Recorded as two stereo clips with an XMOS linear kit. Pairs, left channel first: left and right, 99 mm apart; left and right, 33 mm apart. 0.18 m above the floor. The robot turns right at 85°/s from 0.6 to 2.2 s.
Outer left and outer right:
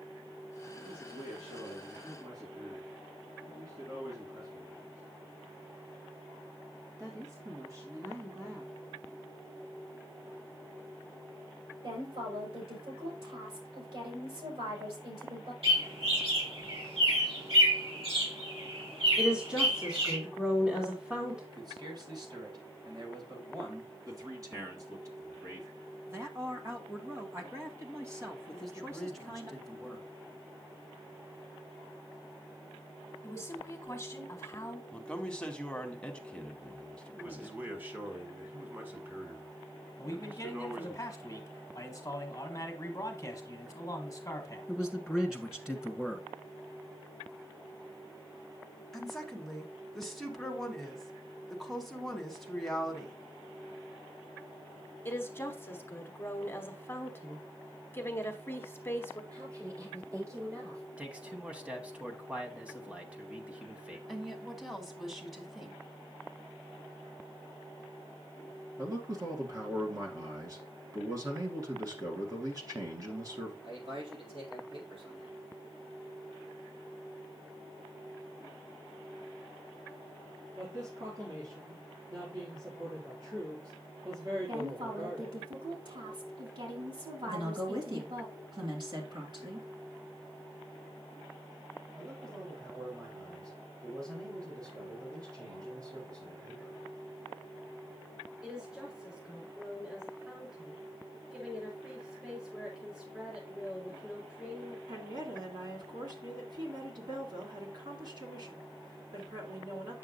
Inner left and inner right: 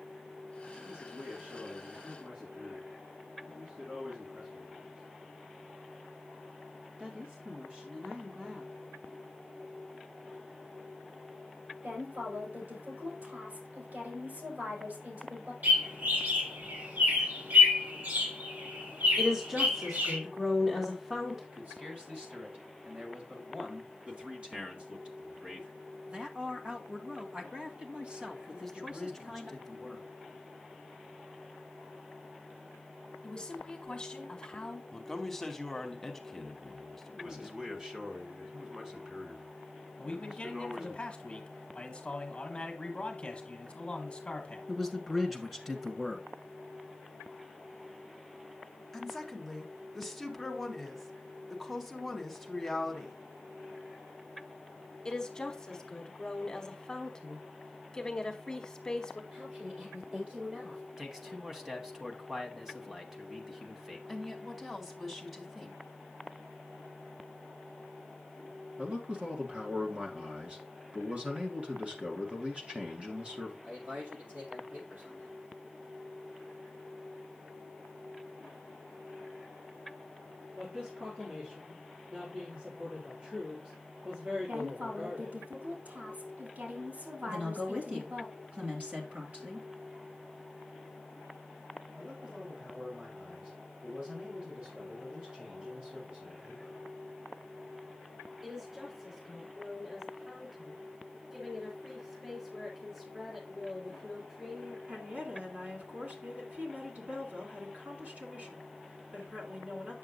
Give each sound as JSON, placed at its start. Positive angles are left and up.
{"t": 0.8, "sound": "a man speaking", "azimuth_deg": -175, "distance_m": 2.5}
{"t": 7.0, "sound": "a woman speaking", "side_deg": -40, "distance_m": 1.7}
{"t": 11.8, "sound": "a woman speaking", "side_deg": -70, "distance_m": 6.0}
{"t": 15.6, "sound": "a bird", "side_deg": -70, "distance_m": 3.0}
{"t": 19.2, "sound": "a woman speaking", "side_deg": -10, "distance_m": 1.6}
{"t": 21.5, "sound": "a man speaking", "side_deg": -45, "distance_m": 4.0}
{"t": 24.1, "sound": "a man speaking", "side_deg": -35, "distance_m": 1.8}
{"t": 26.1, "sound": "a man speaking", "side_deg": -30, "distance_m": 1.3}
{"t": 28.5, "sound": "a man speaking", "side_deg": 5, "distance_m": 1.4}
{"t": 33.2, "sound": "a woman speaking", "side_deg": 30, "distance_m": 1.5}
{"t": 34.9, "sound": "a man speaking", "side_deg": 10, "distance_m": 1.0}
{"t": 37.1, "sound": "a man speaking", "side_deg": -20, "distance_m": 1.4}
{"t": 40.0, "sound": "a man speaking", "side_deg": 30, "distance_m": 1.4}
{"t": 44.7, "sound": "a man speaking", "side_deg": -5, "distance_m": 1.9}
{"t": 48.9, "sound": "a woman speaking", "side_deg": 0, "distance_m": 1.3}
{"t": 55.0, "sound": "a woman speaking", "side_deg": 25, "distance_m": 1.1}
{"t": 59.3, "sound": "a woman speaking", "side_deg": -35, "distance_m": 5.0}
{"t": 61.0, "sound": "a man speaking", "side_deg": -10, "distance_m": 1.1}
{"t": 64.1, "sound": "a woman speaking", "side_deg": 0, "distance_m": 1.5}
{"t": 68.8, "sound": "a man speaking", "side_deg": -35, "distance_m": 2.0}
{"t": 73.6, "sound": "a man speaking", "side_deg": -65, "distance_m": 4.5}
{"t": 80.5, "sound": "a man speaking", "side_deg": -45, "distance_m": 4.0}
{"t": 84.5, "sound": "a woman speaking", "side_deg": -60, "distance_m": 3.5}
{"t": 87.3, "sound": "a woman speaking", "side_deg": -50, "distance_m": 3.0}
{"t": 92.0, "sound": "a man speaking", "side_deg": -45, "distance_m": 5.0}
{"t": 98.4, "sound": "a woman speaking", "side_deg": -10, "distance_m": 3.5}
{"t": 104.9, "sound": "a woman speaking", "side_deg": -50, "distance_m": 2.0}